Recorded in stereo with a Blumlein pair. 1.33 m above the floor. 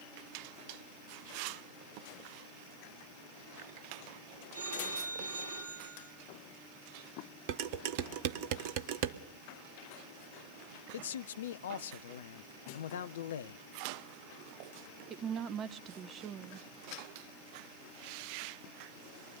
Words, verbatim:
It suits me also to land, and without delay. It were not much to be sure.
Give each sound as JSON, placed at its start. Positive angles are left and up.
{"t": 4.5, "sound": "a phone ringing", "azimuth_deg": -55, "distance_m": 3.5}
{"t": 7.5, "sound": "dishes clattering", "azimuth_deg": -50, "distance_m": 0.9}
{"t": 10.9, "sound": "a man speaking", "azimuth_deg": 60, "distance_m": 0.6}
{"t": 15.1, "sound": "a woman speaking", "azimuth_deg": -30, "distance_m": 1.0}